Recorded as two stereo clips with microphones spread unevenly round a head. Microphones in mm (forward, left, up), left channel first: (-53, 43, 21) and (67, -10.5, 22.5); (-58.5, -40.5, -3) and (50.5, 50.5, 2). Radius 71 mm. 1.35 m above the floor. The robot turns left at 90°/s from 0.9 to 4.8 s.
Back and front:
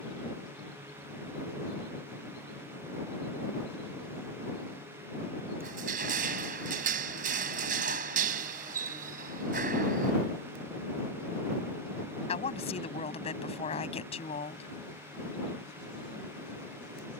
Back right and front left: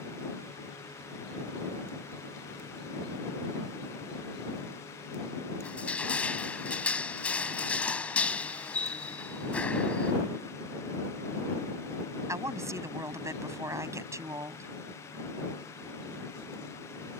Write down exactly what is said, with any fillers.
I want to see the world a bit before I get too old.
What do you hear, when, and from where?
5.6 s crushing: 60° right
12.3 s a woman speaking: 110° left